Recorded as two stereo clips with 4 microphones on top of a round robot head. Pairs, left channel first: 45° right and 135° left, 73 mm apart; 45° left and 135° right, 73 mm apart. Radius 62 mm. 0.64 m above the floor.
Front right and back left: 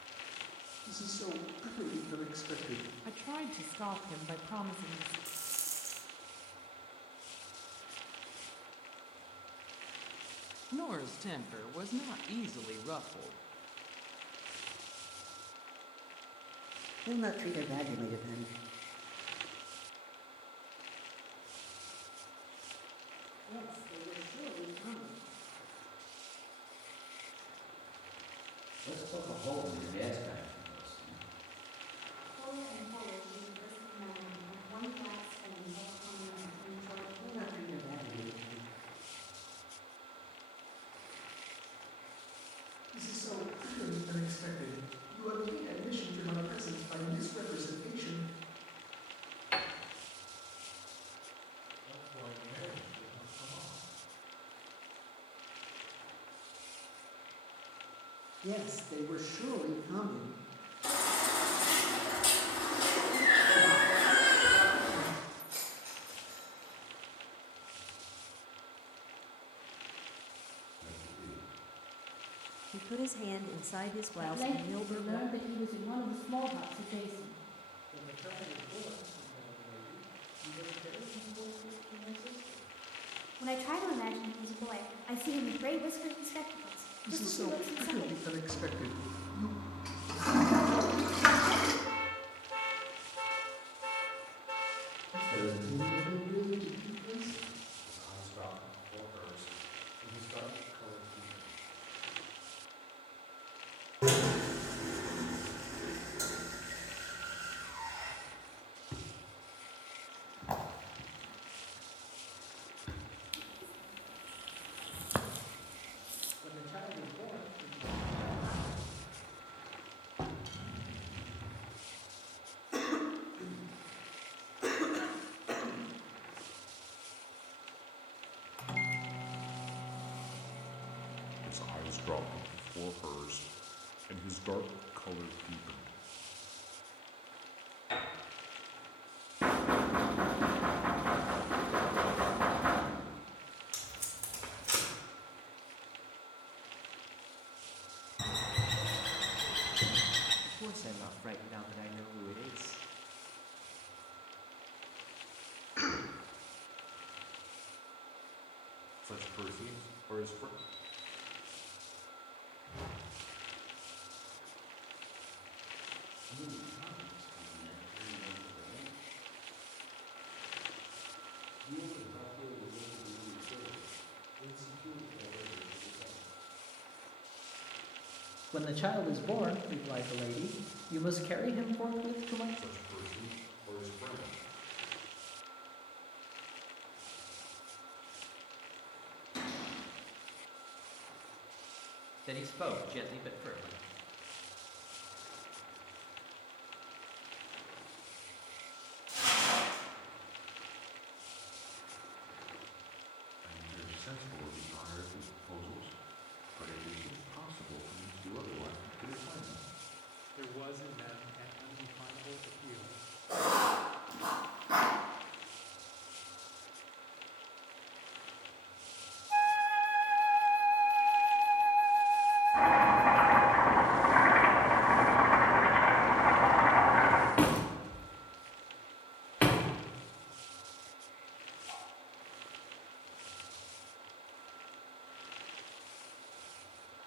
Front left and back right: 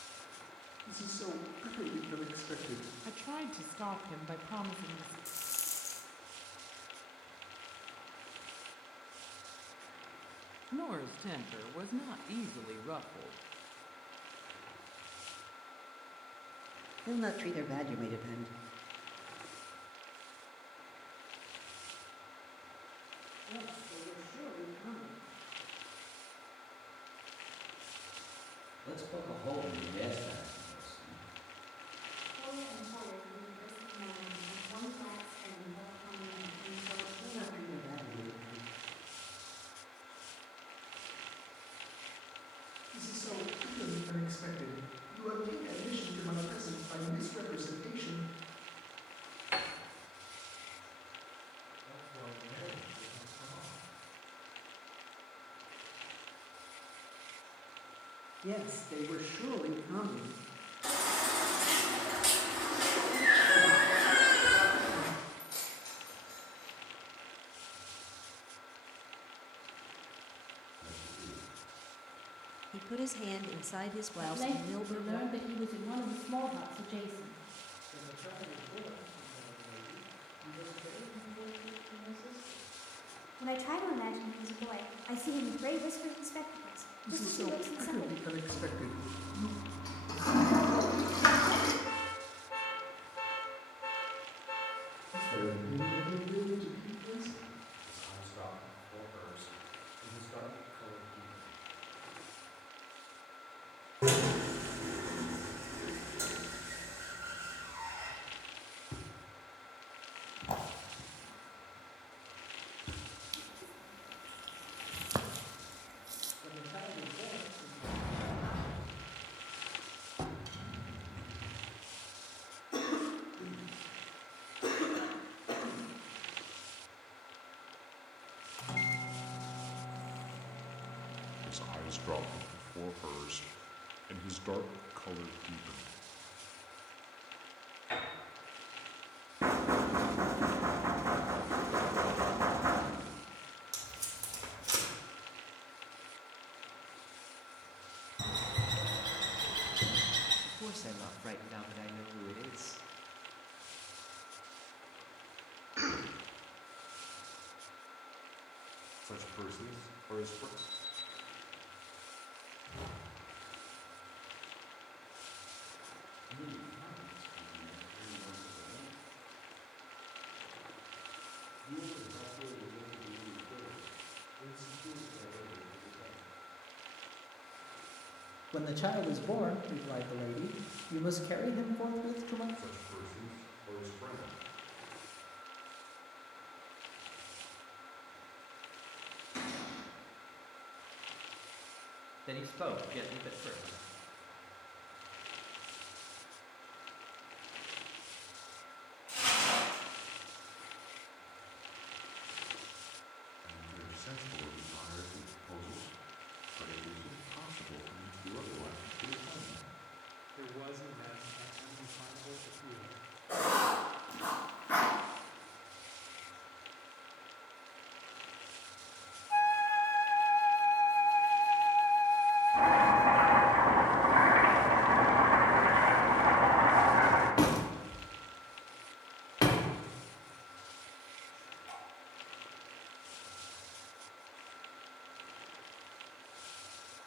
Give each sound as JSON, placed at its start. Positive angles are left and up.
{"t": 0.9, "sound": "a man speaking", "azimuth_deg": -20, "distance_m": 1.5}
{"t": 3.0, "sound": "a woman speaking", "azimuth_deg": 175, "distance_m": 0.7}
{"t": 5.2, "sound": "a rattle", "azimuth_deg": 90, "distance_m": 0.7}
{"t": 10.7, "sound": "a woman speaking", "azimuth_deg": -115, "distance_m": 0.5}
{"t": 17.1, "sound": "a man speaking", "azimuth_deg": 150, "distance_m": 0.9}
{"t": 23.5, "sound": "a woman speaking", "azimuth_deg": -10, "distance_m": 1.5}
{"t": 28.9, "sound": "a man speaking", "azimuth_deg": -5, "distance_m": 3.5}
{"t": 32.4, "sound": "a woman speaking", "azimuth_deg": -10, "distance_m": 4.0}
{"t": 37.2, "sound": "a man speaking", "azimuth_deg": -15, "distance_m": 3.0}
{"t": 42.9, "sound": "a man speaking", "azimuth_deg": -30, "distance_m": 4.5}
{"t": 49.5, "sound": "a piano", "azimuth_deg": -100, "distance_m": 1.1}
{"t": 51.9, "sound": "a man speaking", "azimuth_deg": 90, "distance_m": 4.5}
{"t": 58.4, "sound": "a woman speaking", "azimuth_deg": 160, "distance_m": 1.1}
{"t": 60.8, "sound": "a baby crying", "azimuth_deg": -45, "distance_m": 3.5}
{"t": 65.4, "sound": "keys jangling", "azimuth_deg": 75, "distance_m": 2.5}
{"t": 70.8, "sound": "a man speaking", "azimuth_deg": -25, "distance_m": 4.5}
{"t": 72.7, "sound": "a woman speaking", "azimuth_deg": -40, "distance_m": 0.6}
{"t": 74.2, "sound": "a woman speaking", "azimuth_deg": -55, "distance_m": 1.1}
{"t": 77.9, "sound": "a man speaking", "azimuth_deg": 25, "distance_m": 3.0}
{"t": 83.4, "sound": "a woman speaking", "azimuth_deg": 10, "distance_m": 1.2}
{"t": 87.1, "sound": "a man speaking", "azimuth_deg": 15, "distance_m": 1.0}
{"t": 88.5, "sound": "a toilet flushing", "azimuth_deg": 55, "distance_m": 1.4}
{"t": 91.8, "sound": "an alarm", "azimuth_deg": 95, "distance_m": 3.0}
{"t": 95.1, "sound": "a man speaking", "azimuth_deg": 65, "distance_m": 4.5}
{"t": 97.9, "sound": "a man speaking", "azimuth_deg": 105, "distance_m": 3.0}
{"t": 104.0, "sound": "a drill", "azimuth_deg": 175, "distance_m": 1.8}
{"t": 108.9, "sound": "a thud", "azimuth_deg": 30, "distance_m": 1.2}
{"t": 113.3, "sound": "crushing", "azimuth_deg": -160, "distance_m": 0.6}
{"t": 116.4, "sound": "a man speaking", "azimuth_deg": 5, "distance_m": 2.0}
{"t": 117.8, "sound": "a sliding door", "azimuth_deg": 110, "distance_m": 5.0}
{"t": 120.2, "sound": "a drawer", "azimuth_deg": 180, "distance_m": 0.8}
{"t": 122.7, "sound": "a cough", "azimuth_deg": 45, "distance_m": 1.7}
{"t": 128.6, "sound": "a microwave", "azimuth_deg": 15, "distance_m": 0.6}
{"t": 131.5, "sound": "a man speaking", "azimuth_deg": -60, "distance_m": 0.7}
{"t": 137.9, "sound": "a piano", "azimuth_deg": -25, "distance_m": 2.5}
{"t": 139.4, "sound": "knocking", "azimuth_deg": -160, "distance_m": 0.7}
{"t": 143.7, "sound": "tape being pulled", "azimuth_deg": -170, "distance_m": 2.5}
{"t": 148.2, "sound": "a bird", "azimuth_deg": -130, "distance_m": 1.7}
{"t": 150.4, "sound": "a man speaking", "azimuth_deg": 135, "distance_m": 0.9}
{"t": 155.8, "sound": "a cough", "azimuth_deg": -95, "distance_m": 0.8}
{"t": 159.0, "sound": "a man speaking", "azimuth_deg": 80, "distance_m": 1.3}
{"t": 160.6, "sound": "an alarm clock", "azimuth_deg": 80, "distance_m": 4.5}
{"t": 162.7, "sound": "a whoosh", "azimuth_deg": 55, "distance_m": 2.5}
{"t": 166.3, "sound": "a man speaking", "azimuth_deg": 45, "distance_m": 1.8}
{"t": 171.6, "sound": "a man speaking", "azimuth_deg": 120, "distance_m": 2.0}
{"t": 178.5, "sound": "a man speaking", "azimuth_deg": 30, "distance_m": 1.1}
{"t": 182.6, "sound": "a man speaking", "azimuth_deg": -80, "distance_m": 2.5}
{"t": 189.3, "sound": "a cupboard door", "azimuth_deg": -20, "distance_m": 3.0}
{"t": 192.3, "sound": "a man speaking", "azimuth_deg": -155, "distance_m": 1.1}
{"t": 199.1, "sound": "crumpling", "azimuth_deg": 105, "distance_m": 5.0}
{"t": 203.4, "sound": "a man speaking", "azimuth_deg": 80, "distance_m": 1.3}
{"t": 210.4, "sound": "a man speaking", "azimuth_deg": -95, "distance_m": 1.2}
{"t": 213.3, "sound": "writing", "azimuth_deg": 110, "distance_m": 2.0}
{"t": 219.3, "sound": "a flute", "azimuth_deg": 85, "distance_m": 0.7}
{"t": 222.5, "sound": "chopping", "azimuth_deg": -135, "distance_m": 3.0}
{"t": 227.4, "sound": "a door slam", "azimuth_deg": 20, "distance_m": 1.1}
{"t": 231.7, "sound": "dripping", "azimuth_deg": 120, "distance_m": 2.5}